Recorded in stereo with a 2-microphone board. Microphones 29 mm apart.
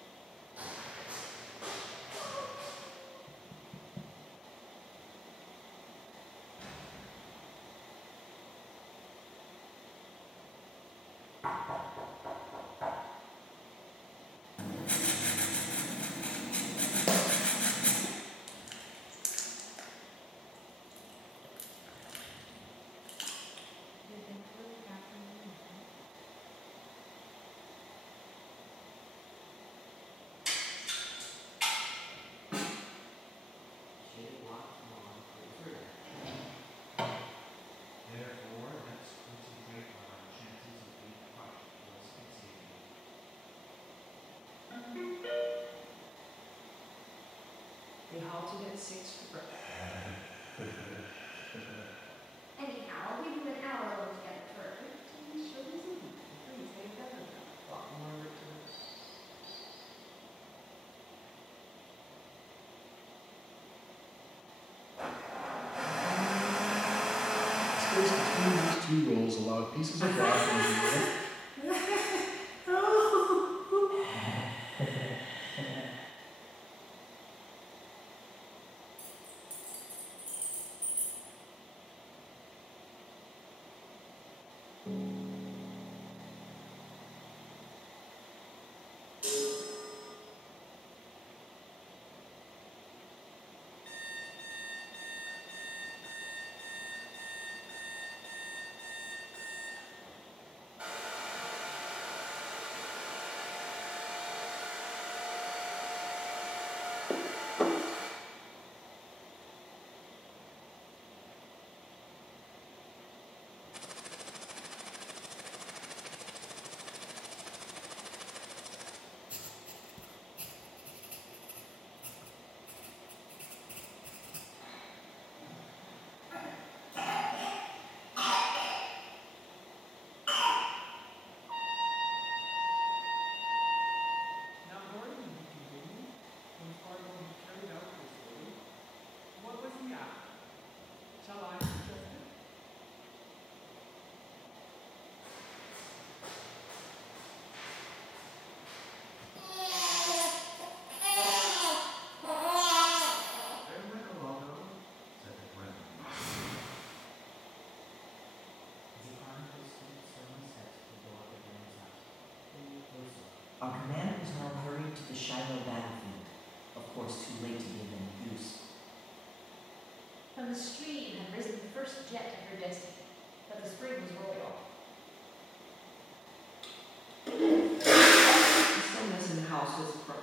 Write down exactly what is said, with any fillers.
They halted at six for breakfast. Anyhow, we've been an hour alone together for fifteen shillings a week. Please take that up. What more ridiculous? Space between these two rolls allow pieces of rock moving. Our commander is now hurried to the Shiloh battlefield, of course too late to be of any use. From the stream had risen the first jet of her destiny, but the spring was rolled off. The stillness in the house was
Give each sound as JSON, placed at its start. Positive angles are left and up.
{"t": 0.6, "sound": "footsteps", "side_deg": -65, "distance_m": 0.8}
{"t": 1.9, "sound": "crying", "side_deg": 55, "distance_m": 2.0}
{"t": 3.3, "sound": "knocking", "side_deg": 40, "distance_m": 0.8}
{"t": 6.6, "sound": "an explosion", "side_deg": 50, "distance_m": 1.2}
{"t": 11.4, "sound": "knocking", "side_deg": -20, "distance_m": 2.5}
{"t": 14.6, "sound": "writing", "side_deg": 60, "distance_m": 0.7}
{"t": 17.1, "sound": "a splash", "side_deg": 40, "distance_m": 2.5}
{"t": 18.5, "sound": "crushing", "side_deg": -20, "distance_m": 1.1}
{"t": 24.0, "sound": "a woman speaking", "side_deg": 20, "distance_m": 1.1}
{"t": 30.4, "sound": "a splash", "side_deg": -15, "distance_m": 2.5}
{"t": 32.5, "sound": "a snare drum", "side_deg": -40, "distance_m": 3.0}
{"t": 34.0, "sound": "a man speaking", "side_deg": 65, "distance_m": 2.5}
{"t": 36.0, "sound": "a drawer", "side_deg": -50, "distance_m": 1.1}
{"t": 38.1, "sound": "a man speaking", "side_deg": 65, "distance_m": 3.5}
{"t": 44.7, "sound": "a ringtone", "side_deg": 70, "distance_m": 3.5}
{"t": 48.1, "sound": "a woman speaking", "side_deg": -30, "distance_m": 2.5}
{"t": 49.5, "sound": "laughter", "side_deg": 25, "distance_m": 1.0}
{"t": 52.6, "sound": "a woman speaking", "side_deg": 60, "distance_m": 3.0}
{"t": 54.8, "sound": "a woman speaking", "side_deg": -40, "distance_m": 1.9}
{"t": 58.7, "sound": "a squeak", "side_deg": 80, "distance_m": 1.6}
{"t": 65.0, "sound": "a blender", "side_deg": -20, "distance_m": 0.5}
{"t": 67.8, "sound": "a man speaking", "side_deg": 10, "distance_m": 1.2}
{"t": 70.0, "sound": "laughter", "side_deg": 65, "distance_m": 2.0}
{"t": 73.9, "sound": "laughter", "side_deg": 40, "distance_m": 1.1}
{"t": 79.0, "sound": "keys jangling", "side_deg": -65, "distance_m": 2.5}
{"t": 84.8, "sound": "a piano", "side_deg": -10, "distance_m": 0.7}
{"t": 89.2, "sound": "a chime", "side_deg": -75, "distance_m": 1.8}
{"t": 93.8, "sound": "an alarm clock", "side_deg": 45, "distance_m": 2.0}
{"t": 100.8, "sound": "a hair dryer", "side_deg": -45, "distance_m": 1.1}
{"t": 107.1, "sound": "dishes clattering", "side_deg": 20, "distance_m": 0.8}
{"t": 113.7, "sound": "typing on a keyboard", "side_deg": -15, "distance_m": 0.5}
{"t": 119.3, "sound": "writing", "side_deg": -55, "distance_m": 0.7}
{"t": 124.6, "sound": "a cough", "side_deg": 60, "distance_m": 3.5}
{"t": 131.5, "sound": "a trumpet", "side_deg": -65, "distance_m": 0.5}
{"t": 134.6, "sound": "a man speaking", "side_deg": -15, "distance_m": 2.0}
{"t": 141.6, "sound": "a thud", "side_deg": 70, "distance_m": 2.0}
{"t": 145.2, "sound": "footsteps", "side_deg": 80, "distance_m": 1.3}
{"t": 149.3, "sound": "a baby crying", "side_deg": -70, "distance_m": 2.0}
{"t": 153.7, "sound": "a man speaking", "side_deg": -50, "distance_m": 2.5}
{"t": 156.0, "sound": "a whoosh", "side_deg": -10, "distance_m": 0.6}
{"t": 158.9, "sound": "a man speaking", "side_deg": 50, "distance_m": 2.0}
{"t": 163.6, "sound": "a man speaking", "side_deg": 30, "distance_m": 1.5}
{"t": 170.4, "sound": "a woman speaking", "side_deg": -30, "distance_m": 2.5}
{"t": 176.6, "sound": "a toilet flushing", "side_deg": 5, "distance_m": 1.8}
{"t": 178.7, "sound": "a woman speaking", "side_deg": 65, "distance_m": 2.5}